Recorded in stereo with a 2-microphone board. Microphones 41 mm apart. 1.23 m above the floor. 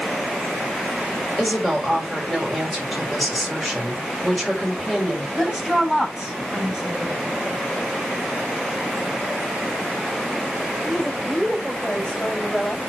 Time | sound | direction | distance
1.4 | a woman speaking | centre (ahead or behind) | 6.5 m
5.3 | a woman speaking | 10° right (ahead or behind) | 8 m
10.9 | a woman speaking | 15° left (ahead or behind) | 8 m